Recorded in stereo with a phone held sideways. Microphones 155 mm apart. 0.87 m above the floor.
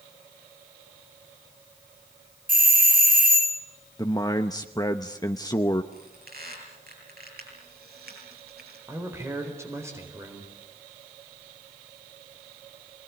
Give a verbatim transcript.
The mind spreads and soars. I repaired to my stateroom.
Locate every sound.
2.5 s a doorbell: 65° right (ahead or behind), 1.5 m
4.0 s a man speaking: 25° left (ahead or behind), 0.9 m
5.9 s a squeak: 90° right, 8 m
8.9 s a man speaking: 15° right (ahead or behind), 4 m